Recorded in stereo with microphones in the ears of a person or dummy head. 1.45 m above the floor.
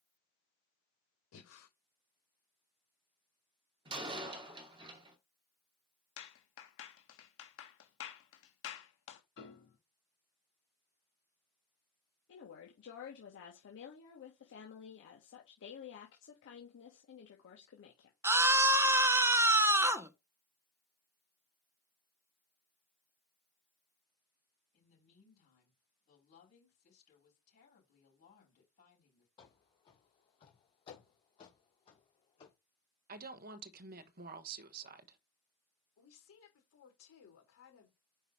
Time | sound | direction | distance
1.3 | breathing | 75° left (ahead or behind) | 2 m
3.9 | a door slam | 25° right (ahead or behind) | 2.0 m
6.2 | a clap | 75° left (ahead or behind) | 1.7 m
9.4 | a piano | 55° left (ahead or behind) | 3 m
12.3 | a woman speaking | 70° left (ahead or behind) | 1.7 m
18.2 | a scream | 15° right (ahead or behind) | 0.6 m
24.7 | a woman speaking | 50° left (ahead or behind) | 5 m
29.4 | running footsteps | 30° left (ahead or behind) | 2 m
33.1 | a woman speaking | 50° right (ahead or behind) | 1.1 m
36.0 | a woman speaking | 80° left | 3 m